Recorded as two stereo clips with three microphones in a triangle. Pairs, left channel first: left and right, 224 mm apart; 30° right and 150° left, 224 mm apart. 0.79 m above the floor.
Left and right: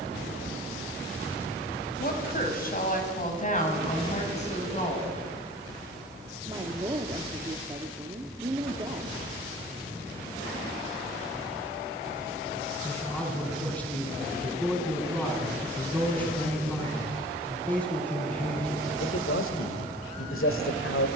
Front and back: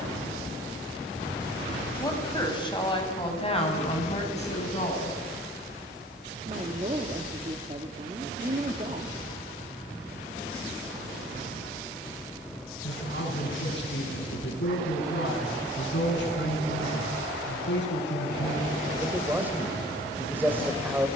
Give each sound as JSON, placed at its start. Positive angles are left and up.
{"t": 2.0, "sound": "a woman speaking", "azimuth_deg": 45, "distance_m": 5.0}
{"t": 6.5, "sound": "a woman speaking", "azimuth_deg": -155, "distance_m": 1.7}
{"t": 12.8, "sound": "a man speaking", "azimuth_deg": 5, "distance_m": 7.0}
{"t": 19.0, "sound": "a man speaking", "azimuth_deg": 70, "distance_m": 3.0}